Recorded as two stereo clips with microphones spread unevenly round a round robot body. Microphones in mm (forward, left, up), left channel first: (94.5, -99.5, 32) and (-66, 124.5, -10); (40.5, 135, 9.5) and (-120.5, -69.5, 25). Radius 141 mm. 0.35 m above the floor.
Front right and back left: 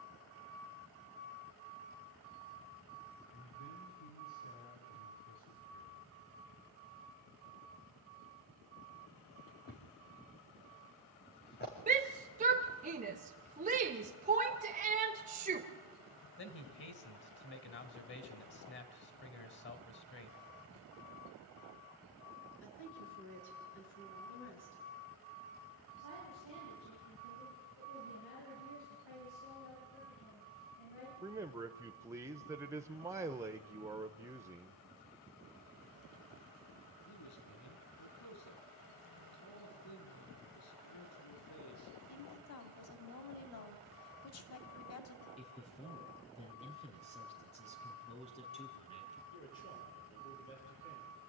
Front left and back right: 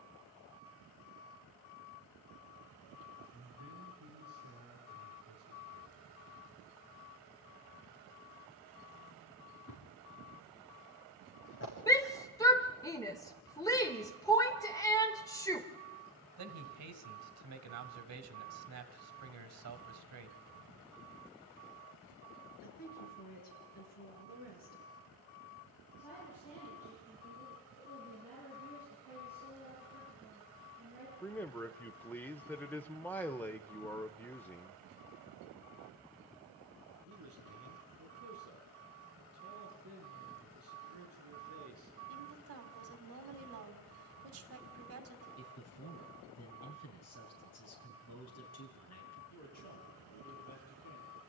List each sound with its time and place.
3.3 s a man speaking: 85° right, 3 m
9.7 s a thud: straight ahead, 5.5 m
11.9 s a shout: 115° left, 1.1 m
16.4 s a man speaking: 105° right, 2 m
22.6 s a woman speaking: 10° right, 7 m
26.0 s a woman speaking: 45° right, 9 m
31.2 s a man speaking: 115° left, 0.8 m
37.0 s a man speaking: 85° right, 5.5 m
42.1 s a woman speaking: 90° right, 2 m
45.4 s a man speaking: 15° left, 5 m
49.3 s a man speaking: 10° right, 9.5 m